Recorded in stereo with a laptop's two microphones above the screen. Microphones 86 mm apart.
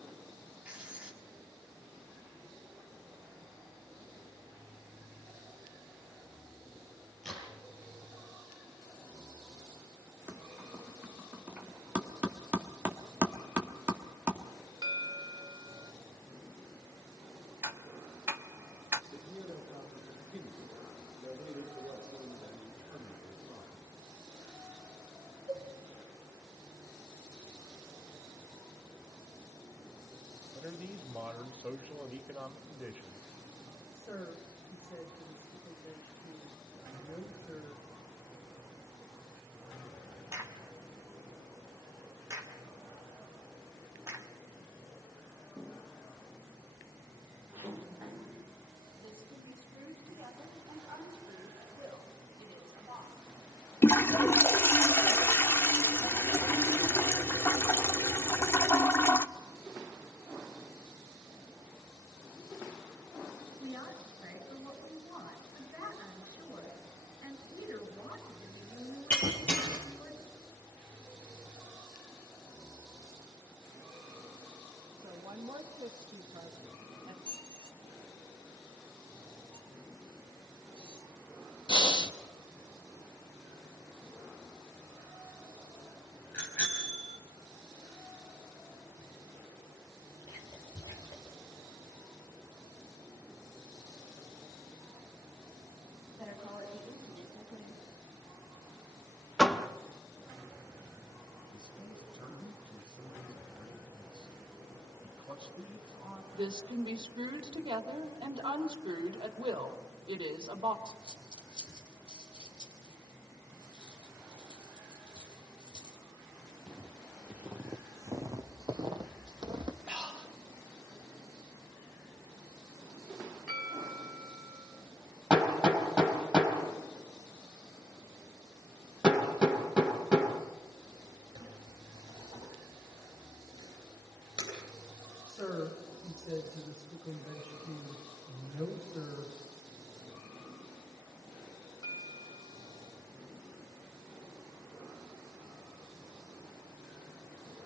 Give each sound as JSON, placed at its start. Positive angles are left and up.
{"t": 0.7, "sound": "writing", "side_deg": -15, "distance_m": 1.8}
{"t": 7.2, "sound": "a crack", "side_deg": 5, "distance_m": 10.0}
{"t": 10.3, "sound": "typing on a keyboard", "side_deg": -20, "distance_m": 1.2}
{"t": 14.8, "sound": "a bell", "side_deg": -55, "distance_m": 1.1}
{"t": 17.6, "sound": "ticking", "side_deg": -25, "distance_m": 0.9}
{"t": 19.1, "sound": "a man speaking", "side_deg": -10, "distance_m": 3.5}
{"t": 25.5, "sound": "a cowbell", "side_deg": -40, "distance_m": 9.0}
{"t": 30.6, "sound": "a man speaking", "side_deg": -15, "distance_m": 1.9}
{"t": 33.9, "sound": "a woman speaking", "side_deg": 25, "distance_m": 3.5}
{"t": 40.3, "sound": "a crack", "side_deg": -35, "distance_m": 1.7}
{"t": 45.6, "sound": "footsteps", "side_deg": 0, "distance_m": 1.2}
{"t": 49.0, "sound": "a woman speaking", "side_deg": -35, "distance_m": 7.0}
{"t": 53.8, "sound": "a toilet flushing", "side_deg": 30, "distance_m": 0.7}
{"t": 63.6, "sound": "a woman speaking", "side_deg": 50, "distance_m": 8.0}
{"t": 69.1, "sound": "breaking glass", "side_deg": 20, "distance_m": 5.5}
{"t": 75.0, "sound": "a woman speaking", "side_deg": -70, "distance_m": 1.5}
{"t": 77.2, "sound": "a squeak", "side_deg": -80, "distance_m": 4.0}
{"t": 81.7, "sound": "breathing", "side_deg": 65, "distance_m": 1.1}
{"t": 86.3, "sound": "a bicycle bell", "side_deg": 20, "distance_m": 5.0}
{"t": 90.2, "sound": "whispering", "side_deg": 50, "distance_m": 6.5}
{"t": 96.2, "sound": "a woman speaking", "side_deg": -10, "distance_m": 6.0}
{"t": 99.4, "sound": "a door slam", "side_deg": 0, "distance_m": 0.9}
{"t": 101.5, "sound": "a man speaking", "side_deg": -15, "distance_m": 6.5}
{"t": 106.3, "sound": "a woman speaking", "side_deg": -75, "distance_m": 2.5}
{"t": 110.8, "sound": "a dropped coin", "side_deg": 65, "distance_m": 4.0}
{"t": 116.7, "sound": "footsteps", "side_deg": 5, "distance_m": 1.4}
{"t": 119.9, "sound": "breathing", "side_deg": -10, "distance_m": 1.9}
{"t": 123.5, "sound": "a bell", "side_deg": 10, "distance_m": 6.0}
{"t": 125.3, "sound": "hammering", "side_deg": -10, "distance_m": 4.5}
{"t": 131.3, "sound": "crumpling", "side_deg": -60, "distance_m": 10.0}
{"t": 135.2, "sound": "a woman speaking", "side_deg": 20, "distance_m": 5.5}
{"t": 141.8, "sound": "a bell", "side_deg": 50, "distance_m": 3.0}